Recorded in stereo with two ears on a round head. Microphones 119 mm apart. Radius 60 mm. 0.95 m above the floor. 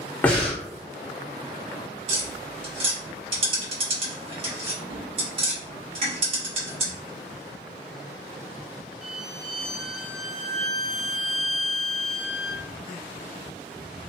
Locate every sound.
0.2 s breathing: 10° left (ahead or behind), 0.6 m
2.1 s tapping: 45° right (ahead or behind), 1.7 m
9.0 s a violin: centre (ahead or behind), 0.5 m